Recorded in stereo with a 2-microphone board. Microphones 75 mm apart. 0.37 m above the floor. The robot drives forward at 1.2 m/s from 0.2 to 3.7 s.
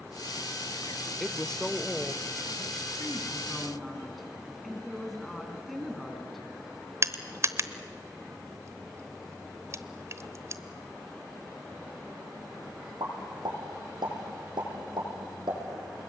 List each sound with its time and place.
1.2 s a woman speaking: 10° left (ahead or behind), 0.8 m; by 6.5 s centre (ahead or behind), 3 m
7.0 s crushing: 40° right (ahead or behind), 1.0 m
13.0 s a pop: 85° right, 6.5 m